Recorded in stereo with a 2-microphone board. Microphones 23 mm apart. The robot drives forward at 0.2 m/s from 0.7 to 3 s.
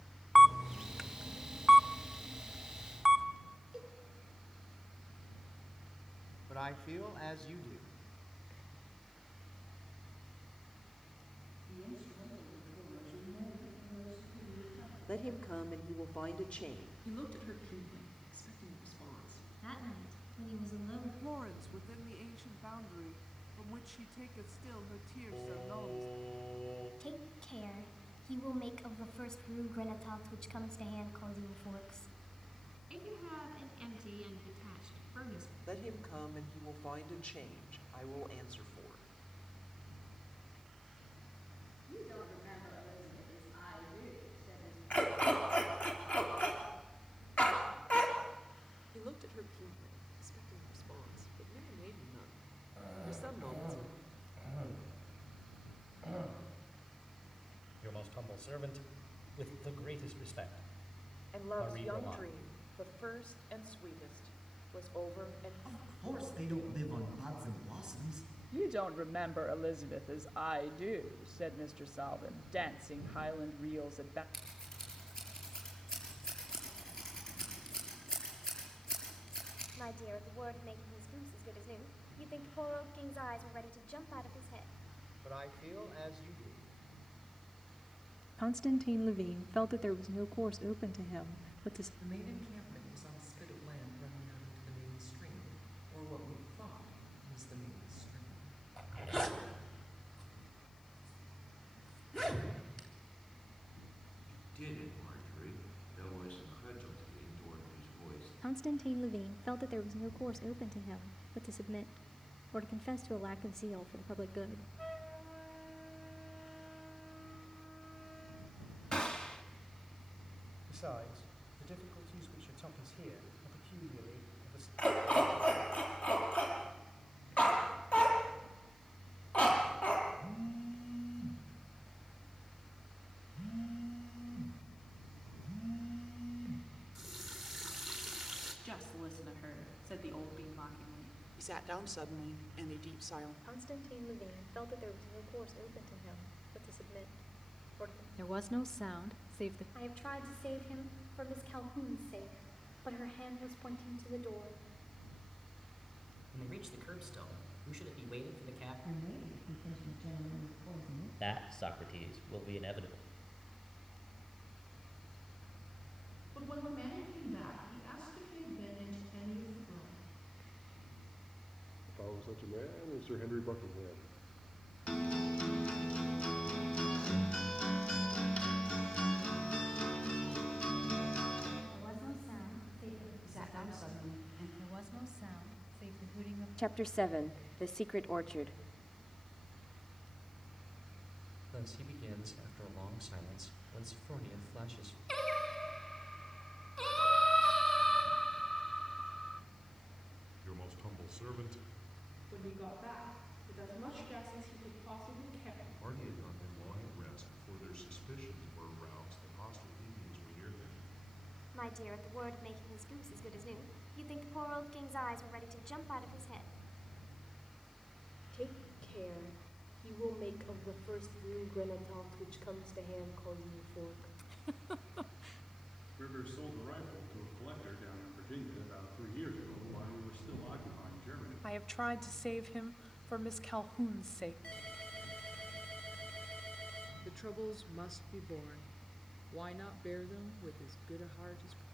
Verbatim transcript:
But I feel as you do. Let him come and he will find a chain. He looked at her keenly, expecting a response. That night, when he was alone, Florence within the ancient boundary, from which she taketh still her tears so knows. Take care. He will make of the first rude renaissance which comes to hand causing forks. If you have an empty and detached furnace, let him come and he will find a change I will answer for. You don't remember Elizabeth, I do, said his He looked at her keenly, expecting a response, but Mary made none. For some moments, your most humble servant, with the greatest respect. And love's Marie young Roman. Dream, the first and sweetest, was over and... Of course they don't live on buds and blossoms. You don't remember Elizabeth as I do, said Mister Salvin, dancing Highland reels at back. My dear, the word making his goose as good as new. You think poor old King's eyes were ready to jump out of his head. But I feel as you do. Constantine Levine felt that there was no course open to him but to... The main encampment was on a spit of land running out into the main stream, or what we thought was the main stream. Did it, Marjorie? There was incredulity in Dorothy's voice. Constantine Levine felt that there was no course open to him but to submit, or to confess to a lack of zeal for the public good. Besides, the difficulties which atop us here are peculiarly of a... Just listen to her, said the old bee mockingly. He sat down suddenly, in a deep silence. Constantine Levine felt that there was no course open to him but to submit. There was no sound, save the... I have tried to save him for Miss Calhoun's sake, but her hand was pointing to the door. When they reached the curbstone, who should it be waiting for the captain? That, Socrates, will be inevitable. But when the man came back, he asked if he had been into any of the blood. If I was such a man, it's Sir Henry Buckingham. Chapter seven, The Secret Orchard. Thus he begins, after a long silence, when Sophronia flashes. Your most humble servant. When he got back, with as much gas as he could possibly carry. Marty had not been long at rest before their suspicions were aroused that hostile Indians were near them. My dear, at the word making his goose as good as new, you'd think the poor old King's eyes were ready to jump out of his head. Take care. He will make of the first real grenadant which comes to hand causing you fork. Rivers sold a rifle to a collector down in Virginia about three years ago while we were still occupying Germany. I have tried to save him for Miss Calhoun's sake. The troubles must be borne. Why not bear them with as good a heart as possible?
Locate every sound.
0.3 s a camera shutter: 5° right (ahead or behind), 0.6 m
3.7 s a cowbell: 35° right (ahead or behind), 8 m
6.5 s a man speaking: 35° left (ahead or behind), 1.7 m
11.7 s a woman speaking: 30° left (ahead or behind), 7 m
15.1 s a woman speaking: 60° left (ahead or behind), 1.7 m
17.1 s a woman speaking: 75° left (ahead or behind), 6 m
19.6 s a woman speaking: 40° left (ahead or behind), 5.5 m
21.2 s a woman speaking: centre (ahead or behind), 1.1 m
25.3 s singing: 55° left (ahead or behind), 2 m
27.0 s a woman speaking: 40° left (ahead or behind), 2.5 m
32.9 s a woman speaking: 30° right (ahead or behind), 5.5 m
35.7 s a woman speaking: 65° left (ahead or behind), 2.5 m
41.9 s a woman speaking: 80° left, 7 m
44.9 s a dog barking: 85° left, 4 m
48.9 s a woman speaking: 5° right (ahead or behind), 1.6 m
52.8 s a cough: 20° right (ahead or behind), 4 m
57.8 s a man speaking: 55° left (ahead or behind), 3 m
61.3 s a woman speaking: 60° left (ahead or behind), 2 m
65.7 s a man speaking: 20° right (ahead or behind), 7.5 m
68.5 s a woman speaking: 25° right (ahead or behind), 0.7 m
74.3 s scissors: 25° left (ahead or behind), 8.5 m
79.8 s a woman speaking: 65° left (ahead or behind), 1.9 m
85.2 s a man speaking: 10° right (ahead or behind), 2.5 m
88.4 s a woman speaking: 25° left (ahead or behind), 0.8 m
92.0 s a woman speaking: 10° right (ahead or behind), 8.5 m
98.8 s a zipper: 20° left (ahead or behind), 3.5 m
104.3 s a man speaking: 80° left, 7 m
108.4 s a woman speaking: 20° left (ahead or behind), 0.8 m
114.8 s a flute: 35° left (ahead or behind), 2 m
118.9 s a gunshot: 40° left (ahead or behind), 2 m
120.7 s a man speaking: 15° right (ahead or behind), 3.5 m
124.8 s a dog barking: 70° left (ahead or behind), 6 m
130.2 s a phone buzzing: 55° left (ahead or behind), 5 m
136.9 s a running tap: centre (ahead or behind), 4.5 m
138.6 s a woman speaking: 35° left (ahead or behind), 4.5 m
141.4 s a woman speaking: centre (ahead or behind), 1.6 m
143.4 s a woman speaking: 55° left (ahead or behind), 1.9 m
148.2 s a woman speaking: 20° left (ahead or behind), 0.9 m
149.8 s a woman speaking: 65° left (ahead or behind), 2.5 m
156.3 s a man speaking: 10° right (ahead or behind), 4.5 m
158.8 s a woman speaking: 35° left (ahead or behind), 4 m
161.2 s a man speaking: 30° left (ahead or behind), 3 m
166.3 s a woman speaking: 65° left (ahead or behind), 6 m
171.9 s a man speaking: 50° left (ahead or behind), 1.7 m
174.9 s a guitar: 85° left, 4.5 m
181.7 s a woman speaking: 70° left (ahead or behind), 4.5 m
183.2 s a woman speaking: 5° right (ahead or behind), 3.5 m
184.6 s a woman speaking: 25° right (ahead or behind), 3 m
186.6 s a woman speaking: 30° left (ahead or behind), 0.8 m
191.5 s a man speaking: 5° right (ahead or behind), 3 m
195.1 s singing: 25° left (ahead or behind), 1.2 m
200.4 s a man speaking: 30° right (ahead or behind), 2 m
202.3 s a woman speaking: 10° left (ahead or behind), 7.5 m
205.6 s a man speaking: 65° left (ahead or behind), 5 m
211.5 s a woman speaking: 30° left (ahead or behind), 1.8 m
218.3 s a woman speaking: 50° left (ahead or behind), 1.9 m
224.2 s a giggle: 5° left (ahead or behind), 0.7 m
226.0 s a man speaking: 75° left (ahead or behind), 7.5 m
231.4 s a woman speaking: 25° left (ahead or behind), 1.0 m
234.4 s a ringtone: 70° left (ahead or behind), 7.5 m
237.1 s a woman speaking: 15° left (ahead or behind), 1.4 m